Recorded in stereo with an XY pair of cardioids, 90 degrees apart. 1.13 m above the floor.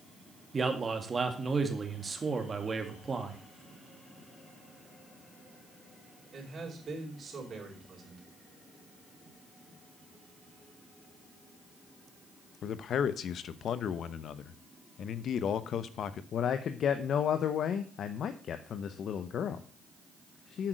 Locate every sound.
0.5 s a man speaking: 35° right, 2 m
6.3 s a man speaking: 50° right, 4.5 m
12.6 s a man speaking: 70° left, 0.8 m
16.3 s a man speaking: 70° left, 0.8 m